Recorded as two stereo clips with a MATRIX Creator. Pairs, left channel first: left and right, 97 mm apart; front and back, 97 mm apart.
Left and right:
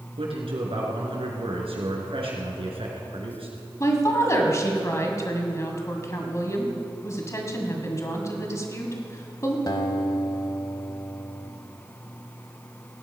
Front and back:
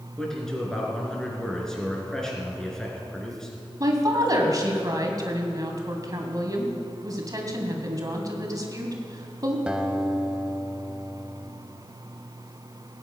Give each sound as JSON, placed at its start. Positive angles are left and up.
{"t": 0.2, "sound": "a man speaking", "azimuth_deg": -85, "distance_m": 3.5}
{"t": 3.8, "sound": "a woman speaking", "azimuth_deg": 140, "distance_m": 1.9}
{"t": 9.7, "sound": "a guitar", "azimuth_deg": 105, "distance_m": 1.0}